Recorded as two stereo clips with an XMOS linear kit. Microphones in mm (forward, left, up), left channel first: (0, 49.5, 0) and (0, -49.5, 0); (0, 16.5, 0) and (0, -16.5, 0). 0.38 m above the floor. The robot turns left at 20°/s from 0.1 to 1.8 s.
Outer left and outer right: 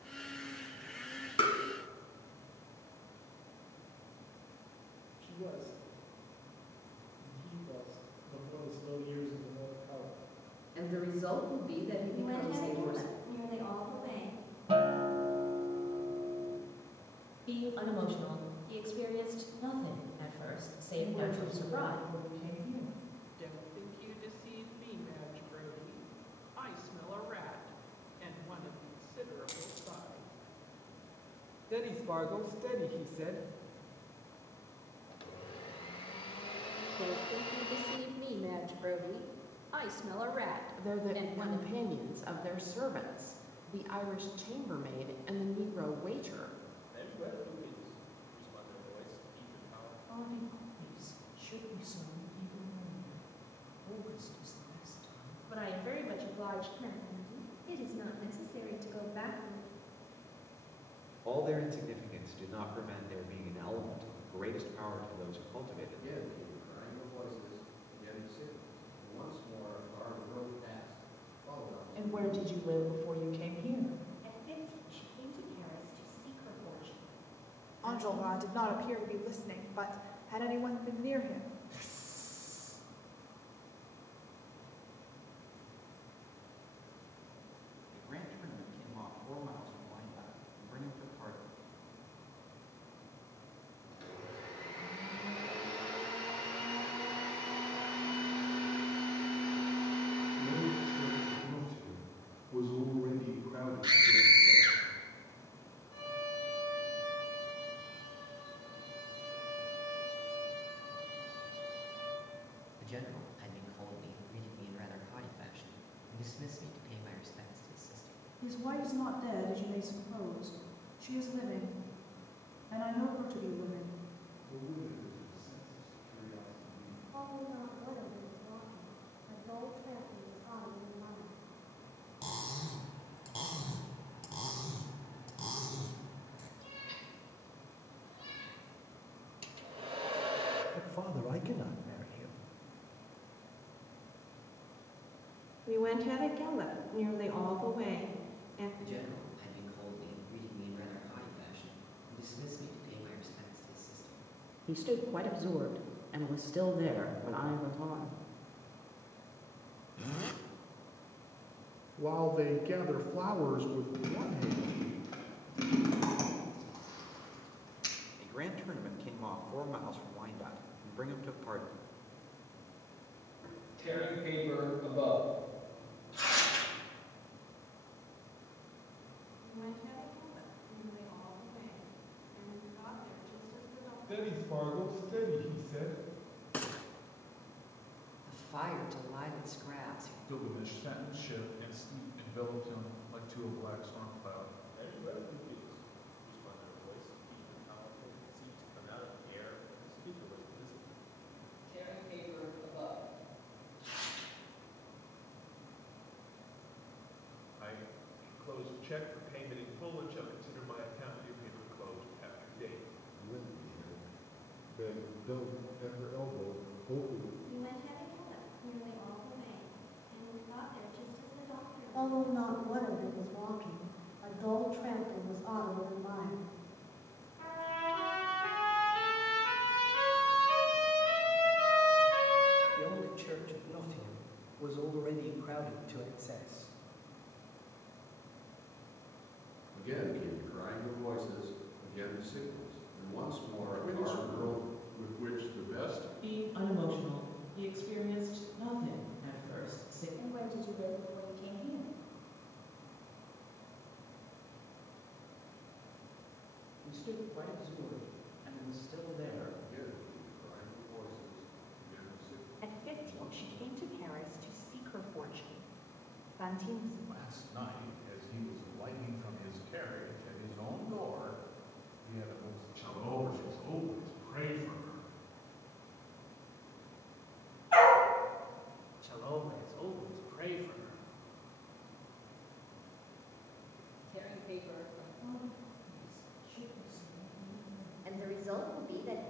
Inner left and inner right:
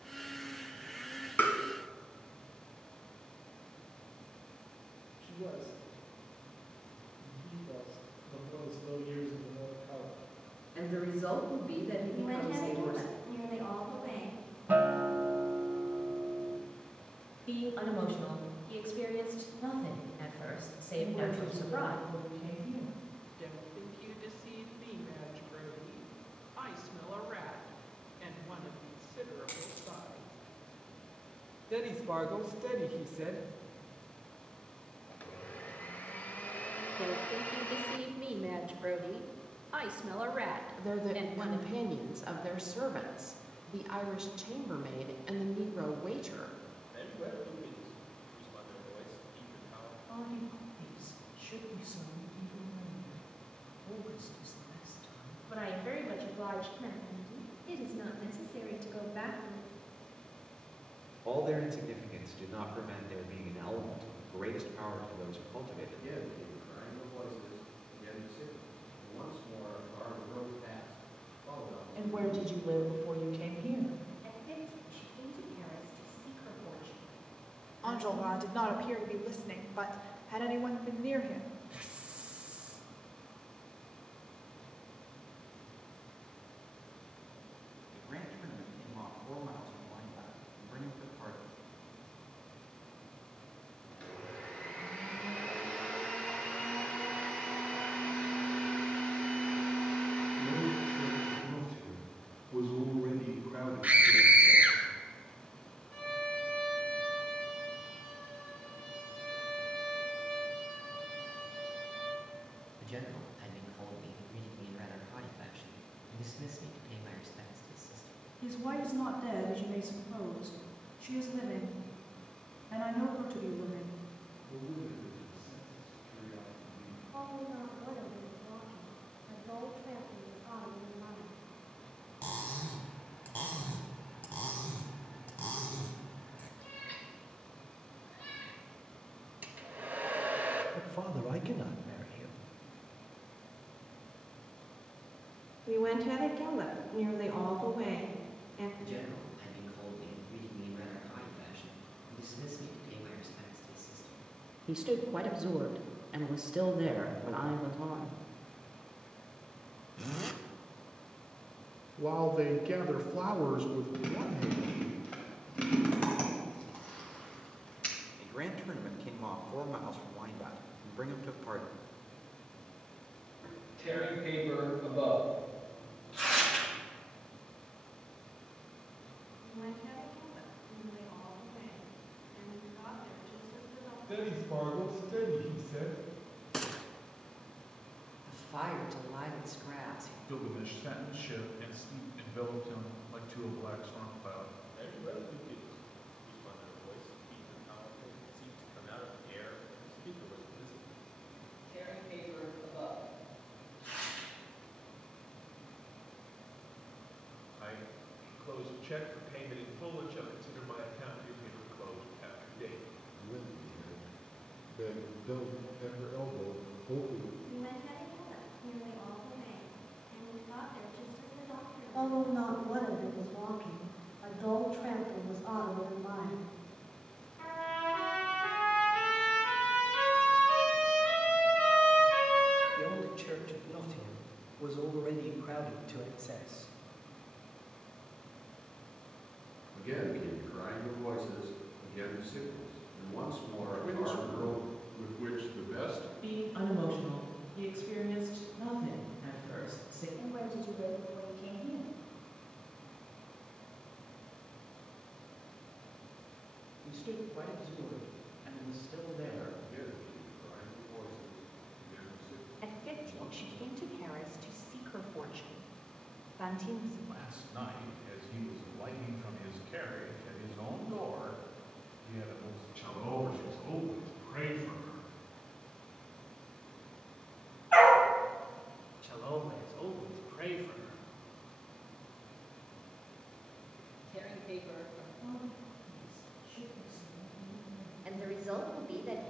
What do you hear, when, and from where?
1.4 s tapping: 70° left (ahead or behind), 1.4 m; by 1.6 s 75° left (ahead or behind), 1.4 m
5.2 s a man speaking: 55° left (ahead or behind), 4.5 m
10.8 s a woman speaking: 60° left (ahead or behind), 3.5 m
12.1 s a woman speaking: 50° left (ahead or behind), 4.5 m
14.7 s a guitar: 65° right (ahead or behind), 0.7 m
17.5 s a woman speaking: 60° left (ahead or behind), 2 m
21.0 s a woman speaking: 5° left (ahead or behind), 2.5 m
23.4 s a woman speaking: 15° left (ahead or behind), 1.4 m
29.5 s a dropped coin: 70° left (ahead or behind), 0.9 m
31.7 s a man speaking: 20° right (ahead or behind), 1.0 m
35.1 s a blender: 60° left (ahead or behind), 0.5 m
37.0 s a woman speaking: 40° right (ahead or behind), 1.0 m
40.8 s a woman speaking: 20° right (ahead or behind), 0.9 m
46.9 s a man speaking: 35° left (ahead or behind), 1.9 m
50.1 s a woman speaking: 50° left (ahead or behind), 2 m
55.5 s a woman speaking: 50° left (ahead or behind), 3 m
56.8 s a woman speaking: 30° left (ahead or behind), 2 m
61.2 s a man speaking: 15° right (ahead or behind), 1.4 m
65.9 s a man speaking: 70° left (ahead or behind), 4.5 m
72.0 s a woman speaking: 10° right (ahead or behind), 1.8 m
74.2 s a woman speaking: 80° left, 4.5 m
77.8 s a woman speaking: 30° left (ahead or behind), 0.8 m
81.7 s a hiss: 30° right (ahead or behind), 1.1 m
87.9 s a man speaking: 10° left (ahead or behind), 3 m
93.9 s a blender: 50° left (ahead or behind), 3.5 m
100.4 s a man speaking: 45° left (ahead or behind), 3.5 m
103.8 s a scream: 50° right (ahead or behind), 1.3 m
105.9 s a violin: 65° left (ahead or behind), 4.5 m
112.8 s a man speaking: centre (ahead or behind), 2.5 m
118.4 s a woman speaking: 45° left (ahead or behind), 2.5 m
124.5 s a man speaking: 70° left (ahead or behind), 3.5 m
127.1 s a woman speaking: 40° right (ahead or behind), 1.7 m
132.2 s cutlery clinking: 70° left (ahead or behind), 1.2 m
136.6 s a cat meowing: 65° left (ahead or behind), 1.5 m
139.4 s a hair dryer: 75° right (ahead or behind), 0.9 m
140.7 s a man speaking: 25° left (ahead or behind), 0.8 m
145.7 s a woman speaking: 5° left (ahead or behind), 1.0 m
148.8 s a man speaking: 55° left (ahead or behind), 3.5 m
154.7 s a woman speaking: 20° right (ahead or behind), 1.0 m
160.0 s a zipper: 15° left (ahead or behind), 0.6 m
162.0 s a man speaking: 20° right (ahead or behind), 1.0 m
163.9 s chewing: 45° left (ahead or behind), 1.8 m
168.2 s a man speaking: 5° right (ahead or behind), 0.8 m
173.4 s tearing paper: 35° left (ahead or behind), 4.5 m
179.4 s a woman speaking: 40° left (ahead or behind), 3 m
184.1 s a man speaking: centre (ahead or behind), 2.5 m
186.5 s a gunshot: 15° left (ahead or behind), 0.7 m
188.3 s a woman speaking: 5° left (ahead or behind), 1.5 m
190.3 s a man speaking: 45° left (ahead or behind), 1.8 m
194.8 s a man speaking: 45° left (ahead or behind), 1.4 m
201.4 s tearing paper: 60° left (ahead or behind), 4.5 m
207.6 s a man speaking: 15° left (ahead or behind), 1.2 m
213.2 s a man speaking: 20° left (ahead or behind), 1.0 m
217.5 s a woman speaking: 65° left (ahead or behind), 3.5 m
221.9 s a woman speaking: 25° left (ahead or behind), 2.5 m
227.4 s a trumpet: 70° left (ahead or behind), 3 m
232.8 s a man speaking: 25° left (ahead or behind), 1.4 m
239.8 s a man speaking: 70° left (ahead or behind), 4 m
243.6 s a man speaking: 40° left (ahead or behind), 3 m
246.2 s a woman speaking: 65° left (ahead or behind), 4.5 m
250.2 s a woman speaking: 55° left (ahead or behind), 4 m
256.8 s a woman speaking: 45° left (ahead or behind), 3.5 m
259.6 s a man speaking: 40° left (ahead or behind), 3.5 m
262.6 s a woman speaking: 25° left (ahead or behind), 1.5 m
267.1 s a man speaking: 40° right (ahead or behind), 1.9 m
272.8 s a man speaking: 40° left (ahead or behind), 3.5 m
277.7 s a dog barking: 50° left (ahead or behind), 2.5 m
279.0 s a man speaking: 35° left (ahead or behind), 1.6 m
283.8 s tearing paper: 35° left (ahead or behind), 1.8 m
285.2 s a woman speaking: 75° left (ahead or behind), 4.5 m
288.1 s a woman speaking: 25° right (ahead or behind), 1.5 m